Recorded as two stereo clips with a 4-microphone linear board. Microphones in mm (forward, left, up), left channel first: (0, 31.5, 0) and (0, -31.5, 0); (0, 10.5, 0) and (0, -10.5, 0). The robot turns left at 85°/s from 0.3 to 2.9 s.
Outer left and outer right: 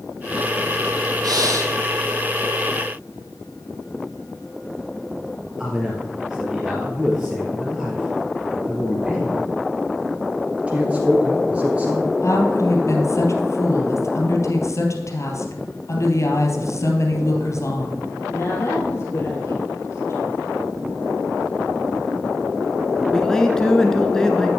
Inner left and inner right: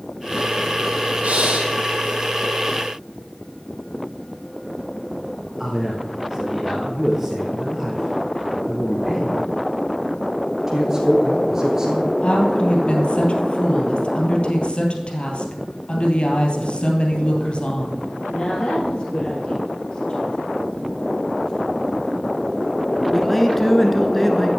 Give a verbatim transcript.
Ah ben ja, so die Uhr ist ja ganz live. Da wo wir pay. Jetzt gucken, sitzen. How could he have been such a fool as to undertake such a task under the eyes of so many lookers on? Now that was a good idea. We lay to until daylight.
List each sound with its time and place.
1.2 s breathing: 95° right, 2.5 m; by 1.7 s 135° right, 2.5 m
5.6 s a man speaking: 5° right (ahead or behind), 2 m
10.7 s a man speaking: 20° right (ahead or behind), 1.9 m
12.2 s a woman speaking: 50° left (ahead or behind), 3 m
18.3 s a woman speaking: 40° left (ahead or behind), 3 m
23.1 s a man speaking: 10° left (ahead or behind), 1.1 m